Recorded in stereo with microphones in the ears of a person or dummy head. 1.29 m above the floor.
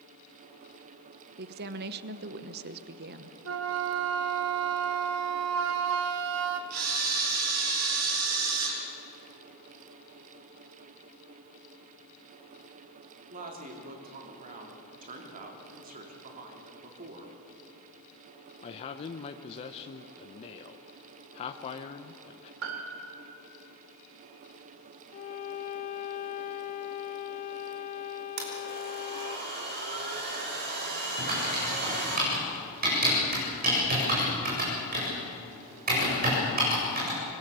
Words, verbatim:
The examination of the witnesses began. Lassie looked on the ground, turned about, and searched behind and before. I have in my possession a nail, half iron and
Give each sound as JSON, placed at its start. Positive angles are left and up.
{"t": 1.4, "sound": "a woman speaking", "side_deg": -50, "distance_m": 1.0}
{"t": 3.5, "sound": "a flute", "side_deg": -75, "distance_m": 1.2}
{"t": 6.7, "sound": "a camera shutter", "side_deg": -75, "distance_m": 5.0}
{"t": 13.3, "sound": "a woman speaking", "side_deg": -40, "distance_m": 3.0}
{"t": 18.6, "sound": "a man speaking", "side_deg": 35, "distance_m": 0.9}
{"t": 22.6, "sound": "a piano", "side_deg": -65, "distance_m": 1.7}
{"t": 25.1, "sound": "a violin", "side_deg": 30, "distance_m": 0.6}
{"t": 28.4, "sound": "a blender", "side_deg": -50, "distance_m": 3.0}
{"t": 31.2, "sound": "typing on a keyboard", "side_deg": -45, "distance_m": 7.5}